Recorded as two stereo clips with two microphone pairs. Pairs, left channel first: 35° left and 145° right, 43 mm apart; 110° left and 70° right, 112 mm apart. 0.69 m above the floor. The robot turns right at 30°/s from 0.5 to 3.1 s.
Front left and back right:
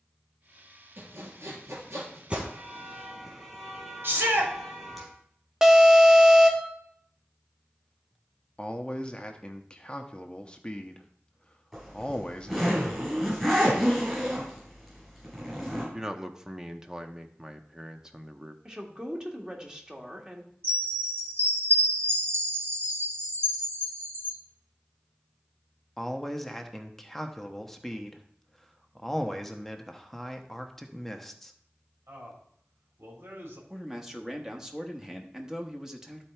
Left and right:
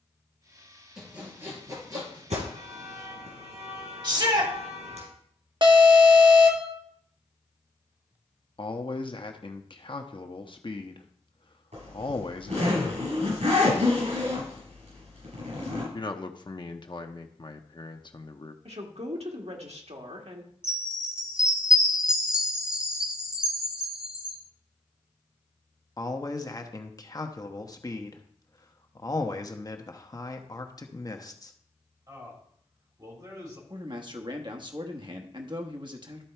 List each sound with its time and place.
1.0 s sawing: 155° right, 4.5 m; by 2.2 s 115° right, 4.5 m
2.3 s an alarm: 80° right, 4.5 m; by 5.0 s 55° right, 4.5 m
4.0 s a shout: 115° right, 3.5 m
5.6 s an alarm: 80° right, 1.2 m
8.6 s a man speaking: 100° left, 0.8 m
11.7 s a zipper: 60° right, 6 m
15.9 s a man speaking: 145° left, 0.8 m
18.6 s a woman speaking: 75° right, 1.8 m
20.6 s a chime: 150° right, 2 m
26.0 s a man speaking: 120° left, 1.0 m
32.1 s a man speaking: 125° right, 3.5 m
33.7 s a man speaking: 75° right, 1.2 m